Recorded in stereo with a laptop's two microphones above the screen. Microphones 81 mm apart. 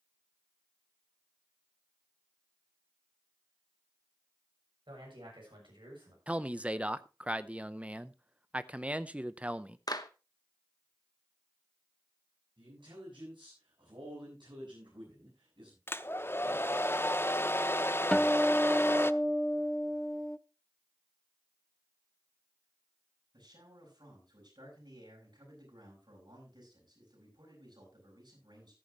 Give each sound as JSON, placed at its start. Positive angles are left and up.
{"t": 4.9, "sound": "a man speaking", "side_deg": -85, "distance_m": 6.5}
{"t": 6.3, "sound": "a man speaking", "side_deg": -15, "distance_m": 0.5}
{"t": 9.9, "sound": "a clap", "side_deg": 55, "distance_m": 0.9}
{"t": 12.6, "sound": "a man speaking", "side_deg": -80, "distance_m": 6.5}
{"t": 15.9, "sound": "a hair dryer", "side_deg": 30, "distance_m": 0.5}
{"t": 18.1, "sound": "a guitar", "side_deg": 10, "distance_m": 0.6}
{"t": 23.3, "sound": "a man speaking", "side_deg": -65, "distance_m": 9.0}